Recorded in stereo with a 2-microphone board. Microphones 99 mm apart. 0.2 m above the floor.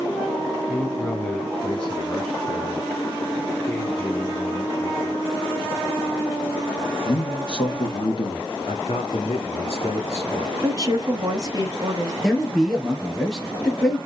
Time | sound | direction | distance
0.7 | a man speaking | 10° left (ahead or behind) | 1.5 m
7.0 | a man speaking | 50° left (ahead or behind) | 4 m
8.7 | a man speaking | 70° left (ahead or behind) | 3.5 m
10.6 | a woman speaking | 35° right (ahead or behind) | 1.9 m
12.2 | a man speaking | centre (ahead or behind) | 3.5 m